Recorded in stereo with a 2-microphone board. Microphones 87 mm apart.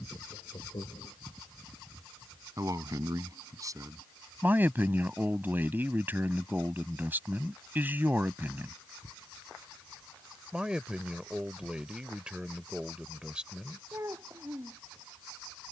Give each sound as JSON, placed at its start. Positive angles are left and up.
{"t": 0.1, "sound": "laughter", "side_deg": 55}
{"t": 2.6, "sound": "a man speaking", "side_deg": -40}
{"t": 4.4, "sound": "a man speaking", "side_deg": -20}
{"t": 10.5, "sound": "a man speaking", "side_deg": -10}
{"t": 13.9, "sound": "a child speaking", "side_deg": -35}